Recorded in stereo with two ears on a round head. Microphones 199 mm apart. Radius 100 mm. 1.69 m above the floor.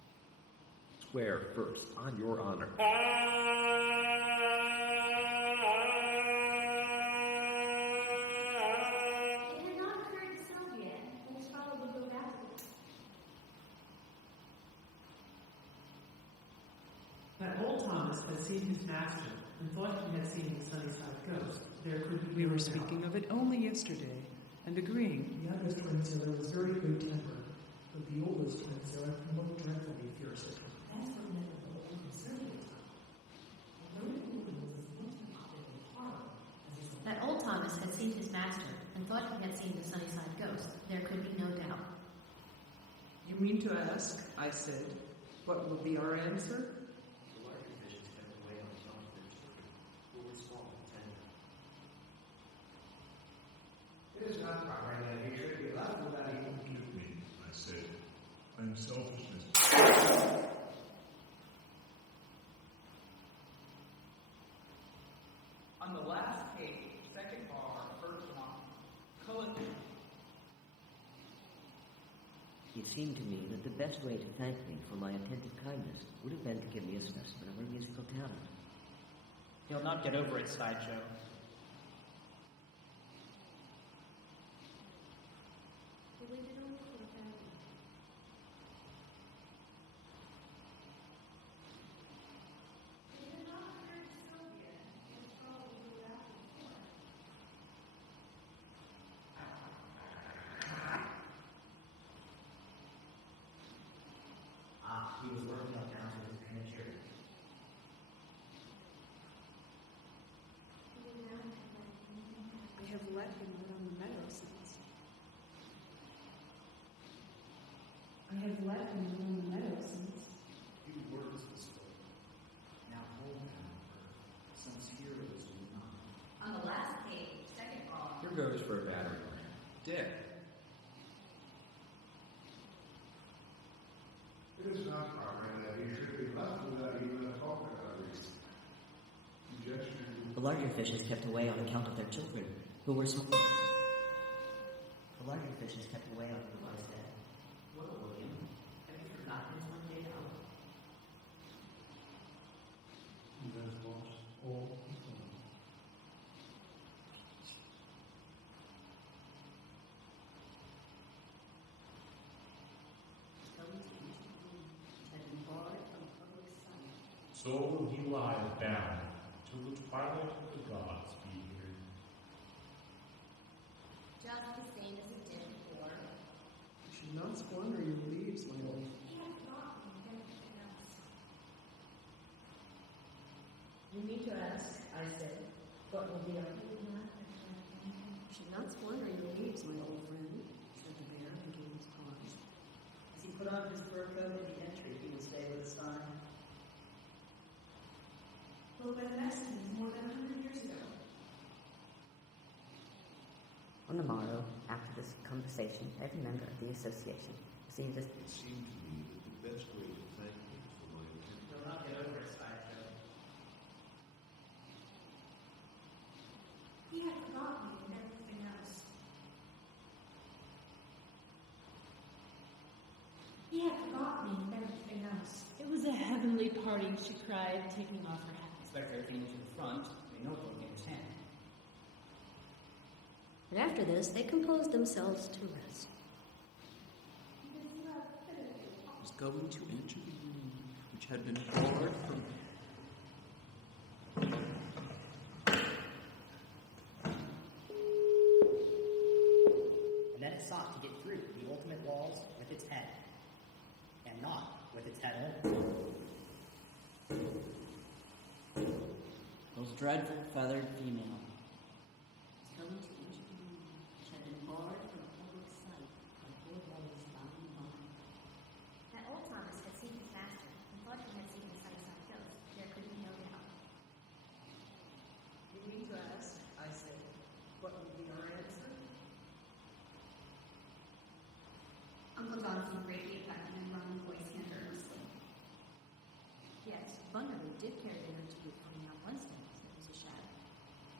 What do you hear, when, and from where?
1.0 s a man speaking: 5° left (ahead or behind), 0.5 m
2.8 s singing: 10° right (ahead or behind), 0.6 m
9.5 s a woman speaking: 70° right (ahead or behind), 2.0 m
12.6 s a dropped coin: 50° right (ahead or behind), 1.6 m
17.4 s a woman speaking: 35° right (ahead or behind), 3 m
22.4 s a woman speaking: 40° left (ahead or behind), 0.5 m
25.4 s a woman speaking: 40° left (ahead or behind), 1.2 m
30.8 s a woman speaking: 70° right (ahead or behind), 3 m
37.0 s a woman speaking: 60° right (ahead or behind), 0.9 m
43.2 s a woman speaking: 85° right, 0.9 m
47.3 s a man speaking: 40° right (ahead or behind), 1.9 m
54.1 s a man speaking: 80° right, 3 m
56.5 s a man speaking: 70° right (ahead or behind), 1.1 m
59.5 s breaking glass: 50° right (ahead or behind), 3 m
65.8 s a woman speaking: 10° left (ahead or behind), 3.5 m
69.6 s a gunshot: 10° left (ahead or behind), 1.8 m
72.8 s a man speaking: 5° left (ahead or behind), 0.6 m
79.7 s a man speaking: 20° left (ahead or behind), 0.8 m
86.2 s a woman speaking: 45° right (ahead or behind), 1.3 m
93.1 s a woman speaking: 60° right (ahead or behind), 3.5 m
99.4 s a zipper: 60° left (ahead or behind), 1.0 m
104.8 s a man speaking: 65° right (ahead or behind), 3.5 m
110.9 s a woman speaking: 75° right (ahead or behind), 3 m
112.8 s a woman speaking: 45° left (ahead or behind), 0.7 m
118.3 s a woman speaking: 40° right (ahead or behind), 1.6 m
120.8 s a man speaking: 45° right (ahead or behind), 2 m
126.4 s a woman speaking: 60° right (ahead or behind), 3 m
128.2 s a man speaking: 25° right (ahead or behind), 0.9 m
134.6 s a man speaking: 60° right (ahead or behind), 2 m
140.4 s a man speaking: 25° right (ahead or behind), 0.6 m
143.3 s a guitar: 30° right (ahead or behind), 1.6 m
145.2 s a man speaking: 15° left (ahead or behind), 0.7 m
146.5 s a man speaking: 40° right (ahead or behind), 2.5 m
153.4 s a man speaking: 25° left (ahead or behind), 1.4 m
157.1 s whispering: 40° right (ahead or behind), 0.9 m
163.4 s a woman speaking: 15° left (ahead or behind), 1.5 m
167.3 s a man speaking: 45° right (ahead or behind), 2.5 m
174.2 s a woman speaking: 45° right (ahead or behind), 1.7 m
176.9 s a woman speaking: 45° left (ahead or behind), 1.3 m
179.1 s a woman speaking: 70° right (ahead or behind), 2.5 m
183.9 s a woman speaking: 30° right (ahead or behind), 3 m
186.5 s a woman speaking: 50° right (ahead or behind), 3 m
188.3 s a woman speaking: 70° right (ahead or behind), 0.9 m
193.1 s a man speaking: 30° left (ahead or behind), 2.5 m
198.8 s a woman speaking: 30° left (ahead or behind), 2.5 m
203.9 s a man speaking: 15° left (ahead or behind), 0.5 m
208.2 s a man speaking: 35° left (ahead or behind), 1.0 m
211.5 s a man speaking: 80° right, 3.5 m
216.9 s a woman speaking: 70° right (ahead or behind), 2.5 m
223.5 s a woman speaking: 30° right (ahead or behind), 1.5 m
225.6 s a woman speaking: 30° right (ahead or behind), 0.7 m
228.6 s a man speaking: 30° right (ahead or behind), 1.4 m
233.5 s a woman speaking: 65° left (ahead or behind), 0.5 m
237.4 s a woman speaking: 15° right (ahead or behind), 2.5 m
239.0 s a woman speaking: 50° left (ahead or behind), 0.5 m
241.3 s a drawer: 10° left (ahead or behind), 0.9 m
247.7 s an alarm: 5° left (ahead or behind), 0.6 m
250.1 s a man speaking: 35° right (ahead or behind), 0.7 m
255.4 s tapping: 10° right (ahead or behind), 1.0 m
259.6 s a man speaking: 25° right (ahead or behind), 0.5 m
262.4 s a woman speaking: 25° right (ahead or behind), 1.6 m
268.9 s a woman speaking: 10° right (ahead or behind), 1.4 m
275.5 s a woman speaking: 15° left (ahead or behind), 1.7 m
282.2 s a woman speaking: 75° right (ahead or behind), 2 m
286.6 s a woman speaking: 75° right (ahead or behind), 0.8 m